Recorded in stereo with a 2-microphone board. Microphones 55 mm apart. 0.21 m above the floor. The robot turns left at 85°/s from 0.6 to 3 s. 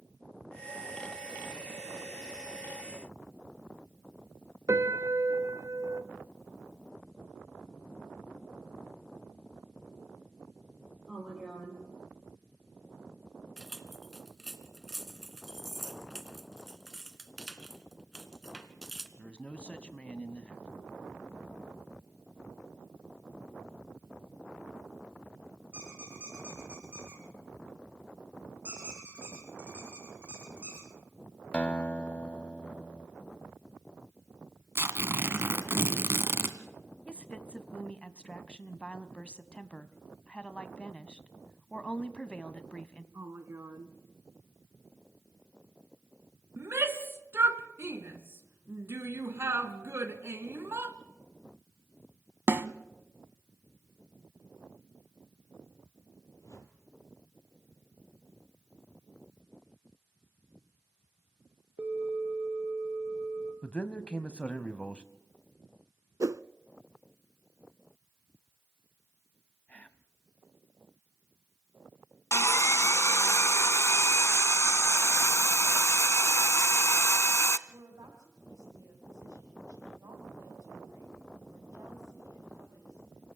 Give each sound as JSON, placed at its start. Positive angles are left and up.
{"t": 4.7, "sound": "a piano", "side_deg": -65, "distance_m": 1.6}
{"t": 11.1, "sound": "a woman speaking", "side_deg": -10, "distance_m": 6.5}
{"t": 13.6, "sound": "keys jangling", "side_deg": -5, "distance_m": 1.8}
{"t": 19.2, "sound": "a man speaking", "side_deg": 20, "distance_m": 1.6}
{"t": 25.7, "sound": "a squeak", "side_deg": -35, "distance_m": 9.0}
{"t": 31.5, "sound": "a guitar", "side_deg": 25, "distance_m": 1.1}
{"t": 34.8, "sound": "tearing paper", "side_deg": -45, "distance_m": 1.9}
{"t": 37.1, "sound": "a woman speaking", "side_deg": 20, "distance_m": 1.3}
{"t": 43.1, "sound": "a woman speaking", "side_deg": -55, "distance_m": 1.7}
{"t": 46.6, "sound": "a shout", "side_deg": -50, "distance_m": 2.0}
{"t": 52.5, "sound": "a snare drum", "side_deg": -45, "distance_m": 1.0}
{"t": 56.4, "sound": "a whoosh", "side_deg": 80, "distance_m": 3.5}
{"t": 61.8, "sound": "a bell", "side_deg": -25, "distance_m": 2.5}
{"t": 63.6, "sound": "a man speaking", "side_deg": 20, "distance_m": 1.1}
{"t": 66.2, "sound": "a whoosh", "side_deg": -70, "distance_m": 0.5}
{"t": 69.7, "sound": "whispering", "side_deg": 25, "distance_m": 1.1}
{"t": 72.3, "sound": "sawing", "side_deg": 55, "distance_m": 0.7}
{"t": 77.7, "sound": "a woman speaking", "side_deg": -80, "distance_m": 8.5}